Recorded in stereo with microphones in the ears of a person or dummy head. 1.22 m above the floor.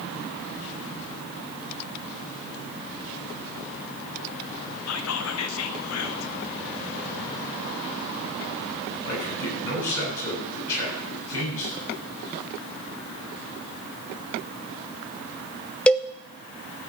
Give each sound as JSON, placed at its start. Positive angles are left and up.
{"t": 4.9, "sound": "whispering", "side_deg": 70, "distance_m": 0.5}
{"t": 9.1, "sound": "a man speaking", "side_deg": 80, "distance_m": 9.5}
{"t": 15.9, "sound": "a cowbell", "side_deg": 5, "distance_m": 0.6}